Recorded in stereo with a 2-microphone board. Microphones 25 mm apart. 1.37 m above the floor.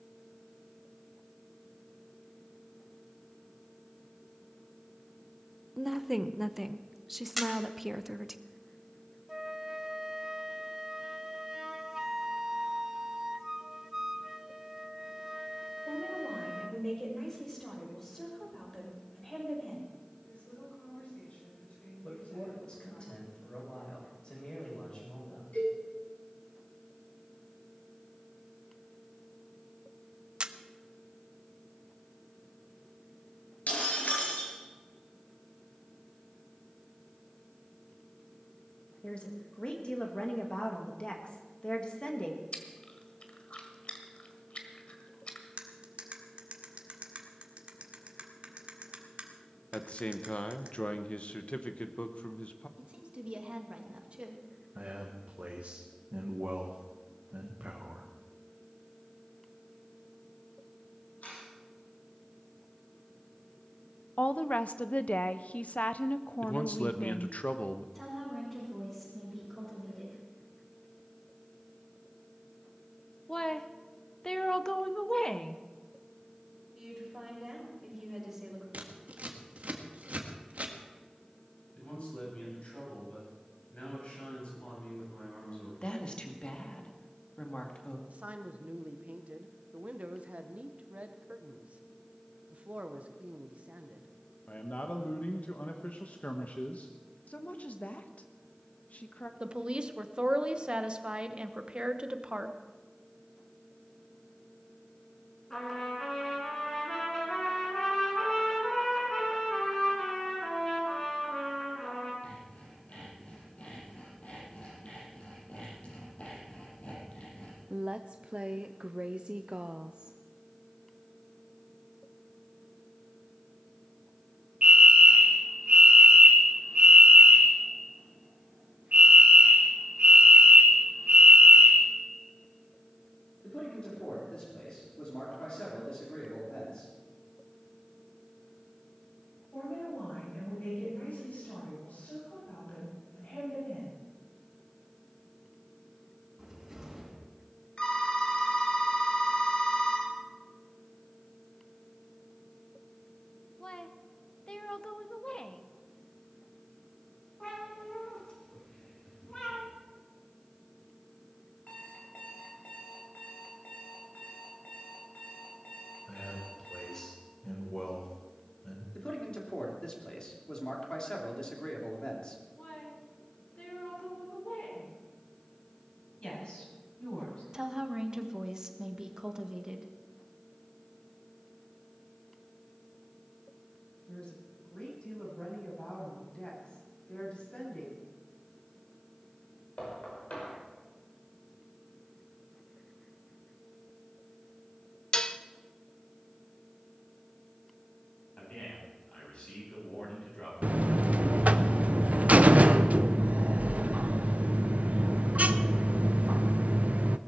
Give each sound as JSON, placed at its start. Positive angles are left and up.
{"t": 5.8, "sound": "a woman speaking", "side_deg": -5, "distance_m": 0.8}
{"t": 7.4, "sound": "a camera shutter", "side_deg": 5, "distance_m": 2.0}
{"t": 9.3, "sound": "a flute", "side_deg": -20, "distance_m": 0.6}
{"t": 15.8, "sound": "a woman speaking", "side_deg": 20, "distance_m": 6.0}
{"t": 20.3, "sound": "a woman speaking", "side_deg": 75, "distance_m": 8.0}
{"t": 22.0, "sound": "a man speaking", "side_deg": 45, "distance_m": 7.5}
{"t": 25.5, "sound": "a cowbell", "side_deg": 90, "distance_m": 10.0}
{"t": 30.4, "sound": "a camera shutter", "side_deg": -40, "distance_m": 0.6}
{"t": 33.7, "sound": "breaking glass", "side_deg": 80, "distance_m": 6.0}
{"t": 39.0, "sound": "a woman speaking", "side_deg": 40, "distance_m": 2.0}
{"t": 42.5, "sound": "chewing", "side_deg": 55, "distance_m": 1.7}
{"t": 45.6, "sound": "cutlery clinking", "side_deg": -55, "distance_m": 1.8}
{"t": 49.7, "sound": "a man speaking", "side_deg": 50, "distance_m": 1.1}
{"t": 52.8, "sound": "a woman speaking", "side_deg": -50, "distance_m": 2.0}
{"t": 54.8, "sound": "a man speaking", "side_deg": -65, "distance_m": 1.4}
{"t": 61.2, "sound": "a camera shutter", "side_deg": 80, "distance_m": 9.5}
{"t": 64.2, "sound": "a woman speaking", "side_deg": 65, "distance_m": 0.7}
{"t": 66.4, "sound": "a man speaking", "side_deg": 75, "distance_m": 0.9}
{"t": 67.9, "sound": "a woman speaking", "side_deg": 5, "distance_m": 6.0}
{"t": 73.3, "sound": "a woman speaking", "side_deg": 25, "distance_m": 0.9}
{"t": 76.7, "sound": "a woman speaking", "side_deg": -10, "distance_m": 6.5}
{"t": 78.7, "sound": "scissors", "side_deg": -75, "distance_m": 1.5}
{"t": 81.8, "sound": "a man speaking", "side_deg": 50, "distance_m": 9.0}
{"t": 85.8, "sound": "a woman speaking", "side_deg": 40, "distance_m": 2.0}
{"t": 88.1, "sound": "a man speaking", "side_deg": -70, "distance_m": 1.2}
{"t": 94.5, "sound": "a man speaking", "side_deg": 80, "distance_m": 1.1}
{"t": 97.3, "sound": "a woman speaking", "side_deg": 70, "distance_m": 1.2}
{"t": 99.4, "sound": "a woman speaking", "side_deg": -45, "distance_m": 1.1}
{"t": 105.5, "sound": "a trumpet", "side_deg": 25, "distance_m": 4.0}
{"t": 112.2, "sound": "sawing", "side_deg": 60, "distance_m": 8.0}
{"t": 117.7, "sound": "a woman speaking", "side_deg": -45, "distance_m": 0.5}
{"t": 124.6, "sound": "a fire alarm", "side_deg": -45, "distance_m": 2.0}
{"t": 133.4, "sound": "a man speaking", "side_deg": 45, "distance_m": 4.0}
{"t": 139.5, "sound": "a woman speaking", "side_deg": 80, "distance_m": 9.0}
{"t": 146.4, "sound": "a cupboard door", "side_deg": -20, "distance_m": 7.0}
{"t": 147.8, "sound": "a phone ringing", "side_deg": 45, "distance_m": 3.0}
{"t": 153.6, "sound": "a woman speaking", "side_deg": 35, "distance_m": 1.1}
{"t": 157.4, "sound": "a cat meowing", "side_deg": 40, "distance_m": 5.5}
{"t": 161.7, "sound": "an alarm clock", "side_deg": 75, "distance_m": 4.0}
{"t": 166.1, "sound": "a man speaking", "side_deg": 25, "distance_m": 4.0}
{"t": 168.9, "sound": "a man speaking", "side_deg": 30, "distance_m": 3.0}
{"t": 172.6, "sound": "a woman speaking", "side_deg": 60, "distance_m": 5.0}
{"t": 176.2, "sound": "a woman speaking", "side_deg": 45, "distance_m": 8.0}
{"t": 177.5, "sound": "a woman speaking", "side_deg": -25, "distance_m": 1.7}
{"t": 184.1, "sound": "a woman speaking", "side_deg": 45, "distance_m": 7.0}
{"t": 189.8, "sound": "knocking", "side_deg": 60, "distance_m": 5.5}
{"t": 195.1, "sound": "dishes clattering", "side_deg": 35, "distance_m": 0.6}
{"t": 198.4, "sound": "a man speaking", "side_deg": 45, "distance_m": 9.0}
{"t": 200.6, "sound": "a buzzer", "side_deg": -75, "distance_m": 0.5}